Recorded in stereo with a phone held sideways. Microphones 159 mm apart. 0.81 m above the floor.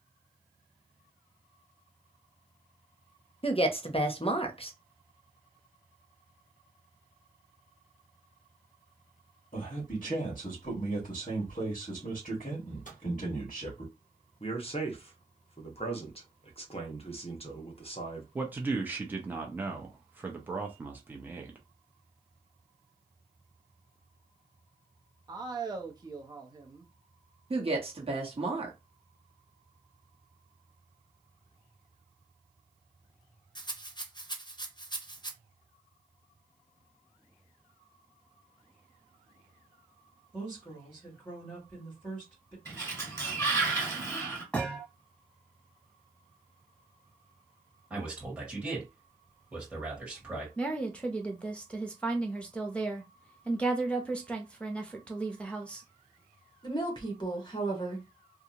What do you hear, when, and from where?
3.4 s a woman speaking: 35° left (ahead or behind), 0.5 m
9.5 s a man speaking: 55° left (ahead or behind), 1.3 m
12.8 s a microwave: 55° left (ahead or behind), 1.5 m
14.4 s a man speaking: 40° left (ahead or behind), 1.0 m
18.4 s a man speaking: 10° right (ahead or behind), 0.7 m
25.3 s a man speaking: 25° right (ahead or behind), 0.8 m
27.5 s a woman speaking: 35° right (ahead or behind), 1.1 m
33.5 s a rattle: 30° left (ahead or behind), 0.5 m
40.3 s a woman speaking: 10° left (ahead or behind), 1.8 m
42.6 s a sliding door: 15° left (ahead or behind), 1.9 m
44.5 s a thud: 5° left (ahead or behind), 1.2 m
47.9 s a man speaking: 5° right (ahead or behind), 1.5 m
50.6 s a woman speaking: 10° left (ahead or behind), 0.5 m
56.6 s a woman speaking: 30° left (ahead or behind), 0.9 m